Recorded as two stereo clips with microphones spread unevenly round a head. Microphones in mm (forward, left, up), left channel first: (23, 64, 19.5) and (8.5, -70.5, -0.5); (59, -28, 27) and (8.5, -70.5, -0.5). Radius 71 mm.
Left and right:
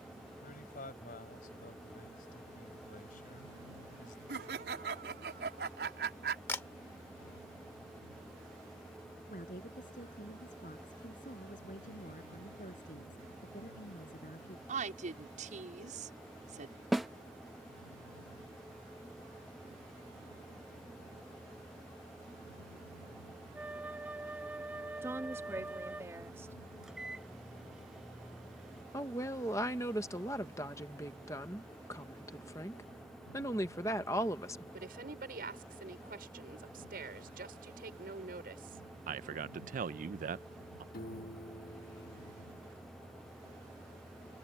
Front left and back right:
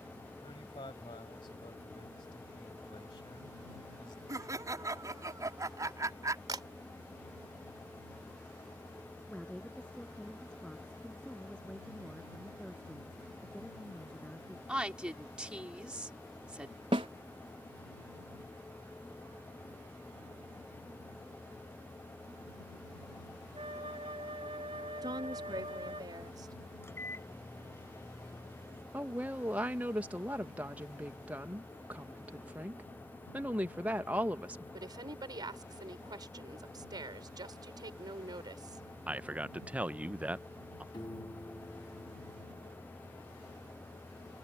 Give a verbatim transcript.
Five hours of While David was still cleaning his box, Consuming was waging war on the Philistines, the Filipinos about who... I didn't tease, said... Dawn was gravely embarrassed. Oh, well, I noticed a lot of dodging being done, commented Frank. And only for that, all of us. But if anybody asks any questions upstairs, just you take no notice. I forgot to tell you that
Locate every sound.
0.4 s a man speaking: 60° left
4.3 s laughter: 105° right
6.5 s a camera shutter: 155° left
9.3 s a woman speaking: 120° left
14.7 s a woman speaking: 65° right
16.9 s a snare drum: 170° left
23.5 s a flute: straight behind
25.0 s a woman speaking: 170° right
26.8 s a microwave: 10° right
28.9 s a woman speaking: 155° left
34.7 s a woman speaking: 125° right
39.1 s a man speaking: 75° right
40.9 s a piano: 70° left